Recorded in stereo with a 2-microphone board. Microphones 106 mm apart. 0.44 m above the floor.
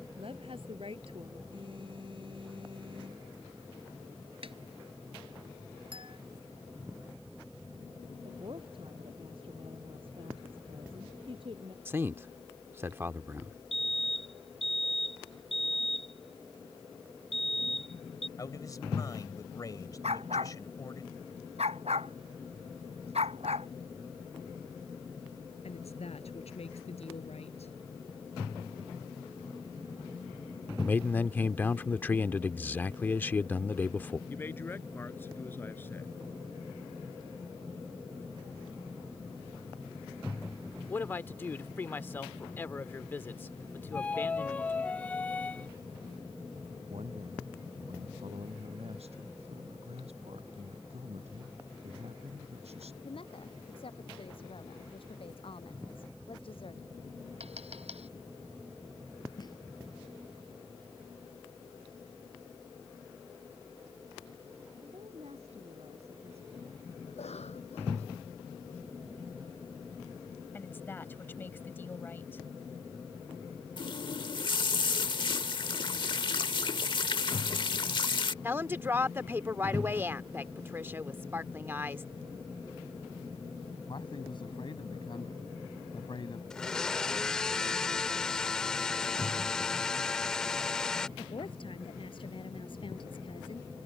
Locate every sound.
0.2 s a woman speaking: 60° right (ahead or behind)
1.5 s a phone buzzing: 50° right (ahead or behind)
4.4 s a snare drum: 60° right (ahead or behind)
5.9 s a clink: 55° right (ahead or behind)
8.2 s a woman speaking: 55° right (ahead or behind)
11.8 s a man speaking: 20° right (ahead or behind)
13.7 s a fire alarm: 70° left (ahead or behind)
18.4 s a man speaking: 35° left (ahead or behind)
20.0 s a dog barking: 80° right
25.6 s a woman speaking: 75° left (ahead or behind)
30.8 s a man speaking: 20° left (ahead or behind)
34.3 s a man speaking: 20° left (ahead or behind)
40.9 s a man speaking: 20° left (ahead or behind)
43.9 s a flute: 15° left (ahead or behind)
46.9 s a man speaking: 75° right (ahead or behind)
53.0 s a woman speaking: 55° left (ahead or behind)
57.4 s tapping: 70° right (ahead or behind)
59.4 s a snare drum: 40° left (ahead or behind)
64.8 s a woman speaking: 85° right
67.1 s a cough: 85° left
70.5 s a woman speaking: 20° left (ahead or behind)
73.8 s a running tap: 50° left (ahead or behind)
78.4 s a woman speaking: 20° right (ahead or behind)
83.9 s a man speaking: 50° left (ahead or behind)
86.5 s a blender: 5° left (ahead or behind)
91.2 s a woman speaking: 55° left (ahead or behind)